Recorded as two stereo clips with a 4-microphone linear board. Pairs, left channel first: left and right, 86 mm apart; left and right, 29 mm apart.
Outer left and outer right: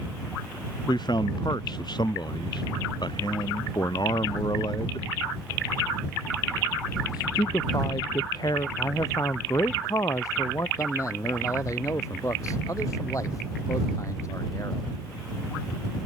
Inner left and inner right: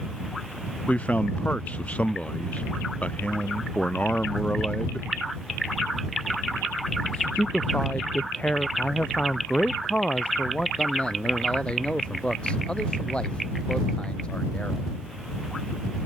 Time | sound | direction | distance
0.9 | a man speaking | 60° left (ahead or behind) | ?
7.1 | a woman speaking | 55° left (ahead or behind) | ?
8.8 | a man speaking | 45° left (ahead or behind) | ?
10.8 | a man speaking | 40° left (ahead or behind) | ?